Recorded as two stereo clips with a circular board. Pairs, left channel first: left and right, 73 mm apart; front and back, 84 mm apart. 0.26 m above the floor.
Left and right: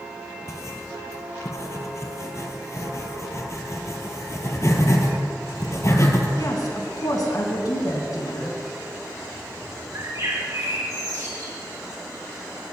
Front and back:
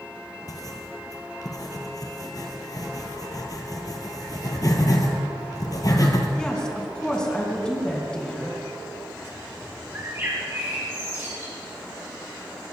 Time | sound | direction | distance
0.5 | writing | 45° left | 1.3 m
6.4 | a woman speaking | 80° left | 2 m
9.9 | a bird | 125° right | 3.5 m